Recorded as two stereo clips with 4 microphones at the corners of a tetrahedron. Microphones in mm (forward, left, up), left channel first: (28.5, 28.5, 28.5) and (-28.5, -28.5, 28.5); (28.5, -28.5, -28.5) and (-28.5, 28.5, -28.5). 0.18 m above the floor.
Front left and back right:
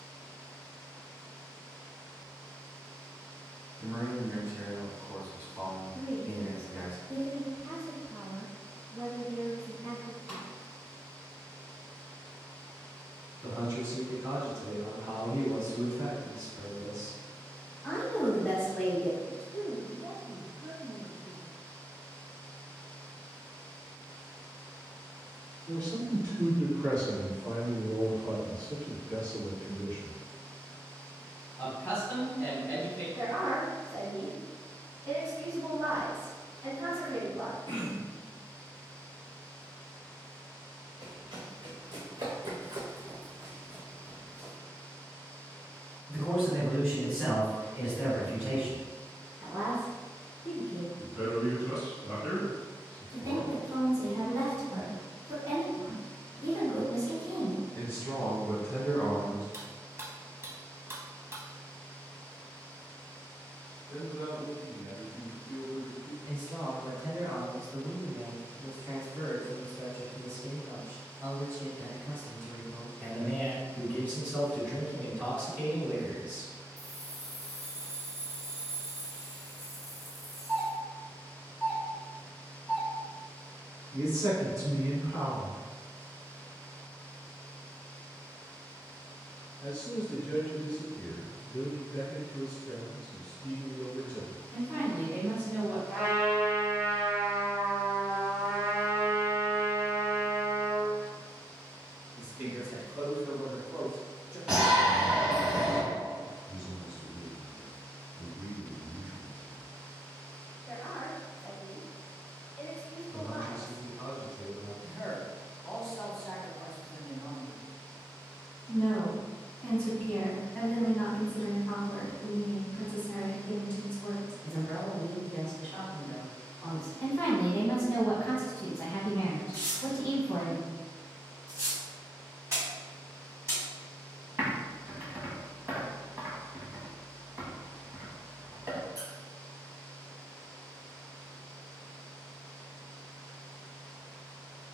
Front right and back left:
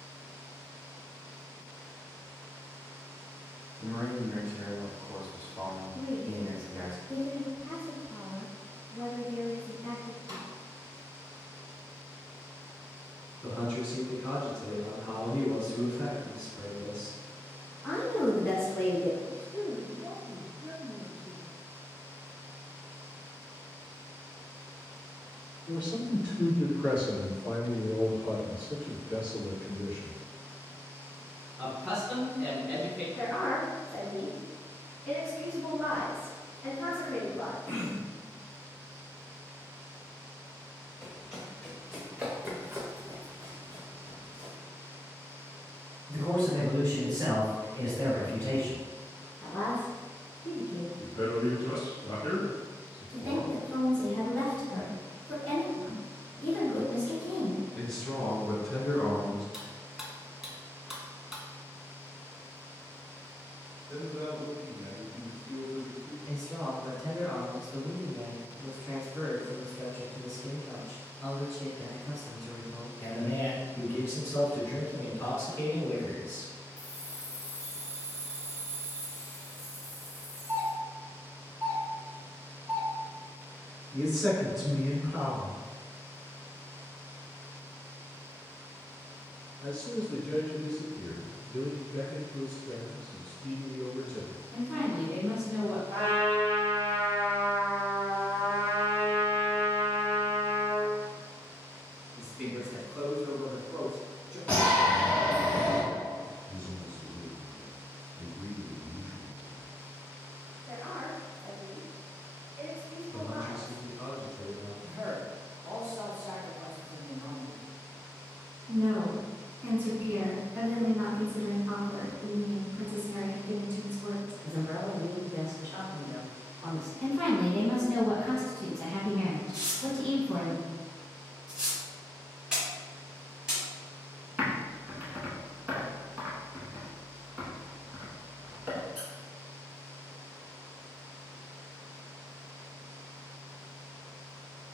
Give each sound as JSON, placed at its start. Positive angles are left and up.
{"t": 3.8, "sound": "a man speaking", "azimuth_deg": 180, "distance_m": 1.6}
{"t": 6.0, "sound": "a woman speaking", "azimuth_deg": -120, "distance_m": 1.3}
{"t": 10.3, "sound": "a snare drum", "azimuth_deg": 120, "distance_m": 1.1}
{"t": 13.4, "sound": "a man speaking", "azimuth_deg": -115, "distance_m": 1.9}
{"t": 17.8, "sound": "a woman speaking", "azimuth_deg": 5, "distance_m": 1.1}
{"t": 19.3, "sound": "a man speaking", "azimuth_deg": -130, "distance_m": 1.5}
{"t": 25.7, "sound": "a man speaking", "azimuth_deg": -105, "distance_m": 1.9}
{"t": 31.6, "sound": "a man speaking", "azimuth_deg": 60, "distance_m": 1.0}
{"t": 33.1, "sound": "a woman speaking", "azimuth_deg": -145, "distance_m": 1.4}
{"t": 37.7, "sound": "throat clearing", "azimuth_deg": -120, "distance_m": 1.3}
{"t": 41.0, "sound": "running footsteps", "azimuth_deg": -125, "distance_m": 1.6}
{"t": 46.1, "sound": "a man speaking", "azimuth_deg": 140, "distance_m": 1.8}
{"t": 49.4, "sound": "a woman speaking", "azimuth_deg": -65, "distance_m": 1.5}
{"t": 51.0, "sound": "a man speaking", "azimuth_deg": -55, "distance_m": 1.7}
{"t": 53.1, "sound": "a woman speaking", "azimuth_deg": -115, "distance_m": 2.0}
{"t": 57.7, "sound": "a man speaking", "azimuth_deg": 35, "distance_m": 1.1}
{"t": 59.5, "sound": "cutlery clinking", "azimuth_deg": -150, "distance_m": 0.6}
{"t": 63.9, "sound": "a man speaking", "azimuth_deg": 100, "distance_m": 1.7}
{"t": 66.2, "sound": "a man speaking", "azimuth_deg": -120, "distance_m": 1.8}
{"t": 73.0, "sound": "a man speaking", "azimuth_deg": -80, "distance_m": 1.7}
{"t": 76.8, "sound": "keys jangling", "azimuth_deg": 130, "distance_m": 1.0}
{"t": 80.5, "sound": "a doorbell", "azimuth_deg": 125, "distance_m": 1.6}
{"t": 83.9, "sound": "a man speaking", "azimuth_deg": -135, "distance_m": 1.6}
{"t": 89.6, "sound": "a man speaking", "azimuth_deg": 0, "distance_m": 1.0}
{"t": 94.5, "sound": "a woman speaking", "azimuth_deg": -145, "distance_m": 1.7}
{"t": 95.9, "sound": "a trumpet", "azimuth_deg": 140, "distance_m": 1.0}
{"t": 102.2, "sound": "a man speaking", "azimuth_deg": -155, "distance_m": 1.0}
{"t": 104.5, "sound": "a shout", "azimuth_deg": -80, "distance_m": 1.0}
{"t": 106.5, "sound": "a man speaking", "azimuth_deg": -60, "distance_m": 1.2}
{"t": 110.7, "sound": "a woman speaking", "azimuth_deg": 105, "distance_m": 1.0}
{"t": 113.1, "sound": "a man speaking", "azimuth_deg": -130, "distance_m": 2.0}
{"t": 114.8, "sound": "a man speaking", "azimuth_deg": 125, "distance_m": 1.1}
{"t": 118.7, "sound": "a woman speaking", "azimuth_deg": 105, "distance_m": 1.2}
{"t": 124.4, "sound": "a woman speaking", "azimuth_deg": 130, "distance_m": 1.6}
{"t": 127.0, "sound": "a woman speaking", "azimuth_deg": 30, "distance_m": 1.3}
{"t": 129.5, "sound": "tearing paper", "azimuth_deg": -150, "distance_m": 1.9}
{"t": 134.4, "sound": "typing on a keyboard", "azimuth_deg": -175, "distance_m": 0.9}
{"t": 138.9, "sound": "a squeak", "azimuth_deg": 40, "distance_m": 1.1}